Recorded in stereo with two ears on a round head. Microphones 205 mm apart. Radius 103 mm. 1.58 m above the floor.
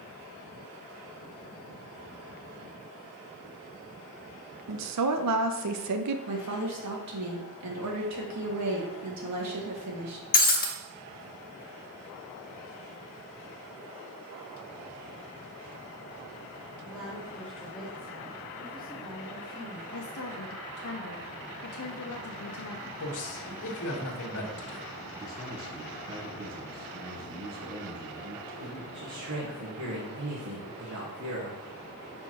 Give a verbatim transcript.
And so at last they said good. My father stopped me and ordered Turkey away until I should have finished. Of course, if you have nothing better to do. Dishonestly, bad business, and the use of energy and to shrink from hearing anything about Vera.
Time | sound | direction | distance
4.7 | a woman speaking | 75° right (ahead or behind) | 0.6 m
6.3 | a woman speaking | 80° right | 1.8 m
10.3 | breaking glass | 40° left (ahead or behind) | 0.9 m
16.8 | a woman speaking | centre (ahead or behind) | 3.5 m
19.9 | a woman speaking | 60° left (ahead or behind) | 0.7 m
23.0 | a man speaking | 65° left (ahead or behind) | 1.3 m
25.1 | a man speaking | 40° right (ahead or behind) | 1.7 m
28.9 | a man speaking | 50° right (ahead or behind) | 1.5 m